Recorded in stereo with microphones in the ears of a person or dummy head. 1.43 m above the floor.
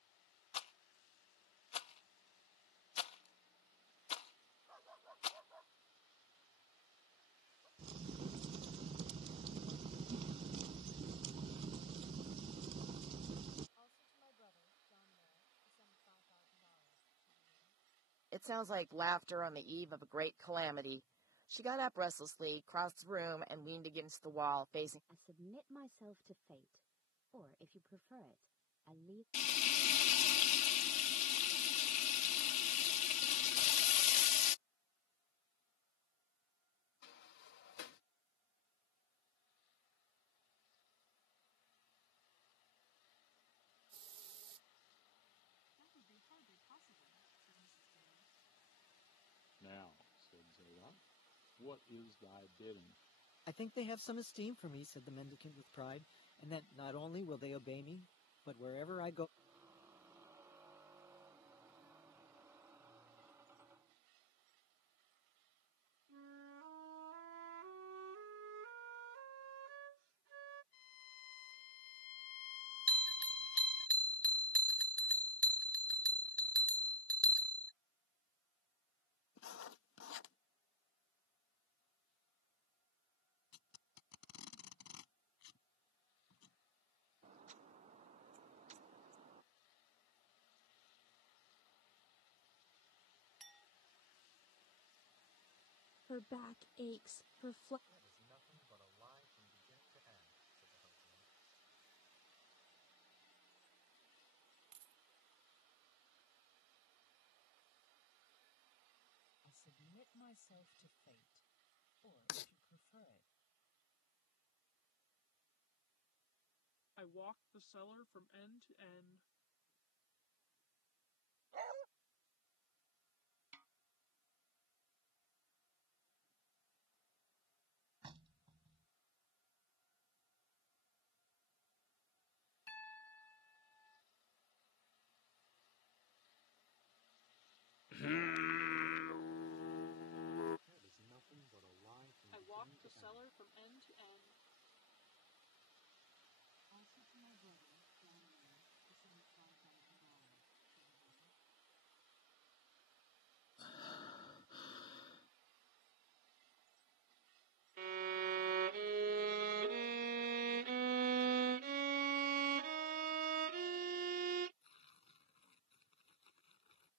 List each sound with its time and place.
0.5 s a rattle: 35° left (ahead or behind)
4.7 s a dog barking: centre (ahead or behind)
7.8 s a crack: 35° right (ahead or behind)
13.8 s a woman speaking: 35° left (ahead or behind)
18.3 s a woman speaking: 15° right (ahead or behind)
25.1 s a woman speaking: 10° right (ahead or behind)
29.3 s frying: 45° left (ahead or behind)
37.0 s a sliding door: 65° left (ahead or behind)
43.9 s a hiss: 30° right (ahead or behind)
45.8 s a woman speaking: 60° left (ahead or behind)
49.6 s a man speaking: 30° left (ahead or behind)
53.5 s a man speaking: 35° left (ahead or behind)
59.4 s a squeak: 15° right (ahead or behind)
66.1 s a flute: 80° right
70.7 s a violin: 80° left
72.9 s a bell: 5° left (ahead or behind)
79.4 s writing: 75° left (ahead or behind)
83.5 s tape being pulled: 75° left (ahead or behind)
87.2 s a bird: 40° right (ahead or behind)
93.4 s a clink: centre (ahead or behind)
96.1 s a woman speaking: 25° left (ahead or behind)
97.9 s a man speaking: 15° right (ahead or behind)
104.7 s a dropped coin: 25° right (ahead or behind)
109.4 s a woman speaking: 55° left (ahead or behind)
112.3 s writing: 60° left (ahead or behind)
117.0 s a woman speaking: 80° left
121.5 s a dog barking: 45° right (ahead or behind)
123.5 s a snare drum: 10° right (ahead or behind)
128.0 s knocking: 30° right (ahead or behind)
132.7 s a piano: 15° left (ahead or behind)
137.9 s singing: 60° left (ahead or behind)
140.7 s a man speaking: 30° right (ahead or behind)
142.3 s a woman speaking: 40° left (ahead or behind)
146.7 s a woman speaking: 45° right (ahead or behind)
153.6 s breathing: 30° left (ahead or behind)
157.8 s a violin: 50° right (ahead or behind)
164.6 s tearing paper: 40° left (ahead or behind)